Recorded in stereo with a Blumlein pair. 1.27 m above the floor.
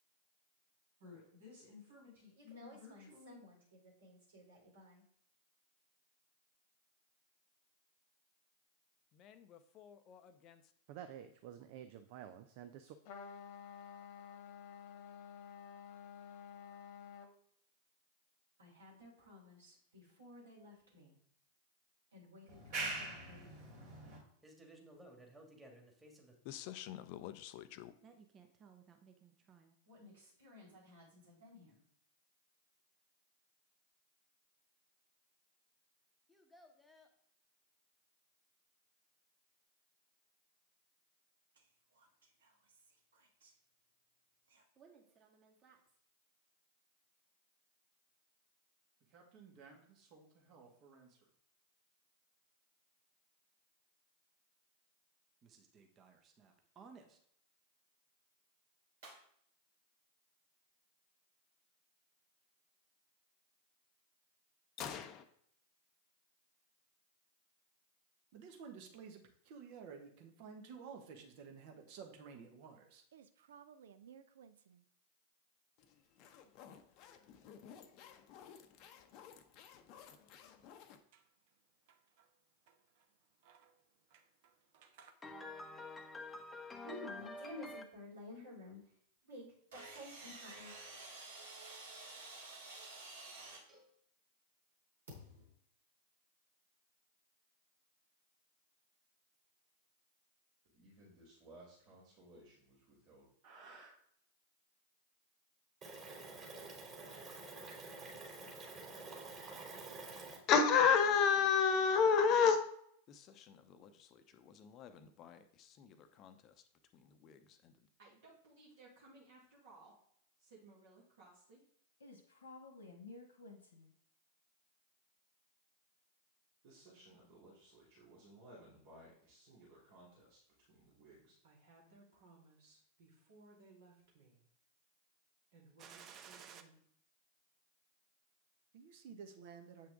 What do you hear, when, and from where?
1.0 s a woman speaking: 65° right, 4 m
2.4 s a woman speaking: 70° right, 4 m
9.1 s a man speaking: 35° left, 0.7 m
10.9 s a man speaking: 45° right, 0.5 m
13.1 s a trumpet: 45° left, 1.2 m
18.6 s a woman speaking: 70° right, 4 m
22.5 s a clap: 45° right, 3.5 m
24.4 s a man speaking: 10° right, 2 m
26.4 s a man speaking: 45° left, 0.6 m
28.0 s a woman speaking: 25° right, 0.8 m
29.9 s a woman speaking: 60° right, 4 m
36.3 s a child speaking: 5° left, 1.2 m
41.5 s whispering: 65° right, 2.0 m
44.8 s a woman speaking: 35° right, 2.5 m
49.0 s a man speaking: 40° right, 2 m
55.4 s a man speaking: 30° right, 1.3 m
59.0 s breaking glass: 55° right, 3 m
64.8 s a gunshot: 35° left, 0.7 m
68.3 s a man speaking: 45° right, 1.5 m
73.1 s a woman speaking: 60° right, 0.6 m
75.8 s a zipper: 40° left, 0.8 m
81.1 s scissors: 50° right, 0.8 m
85.2 s a piano: 15° left, 0.8 m
86.8 s a woman speaking: 65° right, 4 m
89.7 s sawing: 65° right, 2 m
93.7 s a cowbell: 15° right, 3 m
95.1 s a thud: 65° right, 4 m
100.7 s a man speaking: 45° right, 3 m
103.4 s breathing: 45° right, 2.5 m
105.8 s boiling: 30° right, 3.5 m
110.5 s a scream: 35° left, 1.1 m
113.1 s a man speaking: 35° left, 0.8 m
118.0 s a woman speaking: 55° right, 2.5 m
122.0 s a woman speaking: 70° left, 1.2 m
126.6 s a man speaking: 50° right, 3 m
131.4 s a woman speaking: 55° right, 3 m
135.8 s a gunshot: 30° right, 0.7 m
138.7 s a man speaking: 50° right, 1.1 m